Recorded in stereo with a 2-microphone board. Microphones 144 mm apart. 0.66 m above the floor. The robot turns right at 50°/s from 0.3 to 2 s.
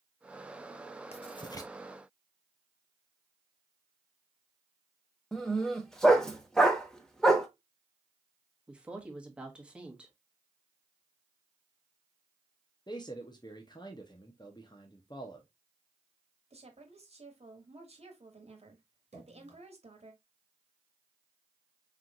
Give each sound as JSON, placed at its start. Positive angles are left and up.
{"t": 1.1, "sound": "writing", "side_deg": 50, "distance_m": 0.8}
{"t": 5.3, "sound": "a dog barking", "side_deg": 5, "distance_m": 0.8}
{"t": 8.7, "sound": "a woman speaking", "side_deg": -10, "distance_m": 1.1}
{"t": 12.9, "sound": "a man speaking", "side_deg": 30, "distance_m": 0.7}
{"t": 16.5, "sound": "a woman speaking", "side_deg": -50, "distance_m": 1.4}
{"t": 19.1, "sound": "dripping", "side_deg": -55, "distance_m": 2.5}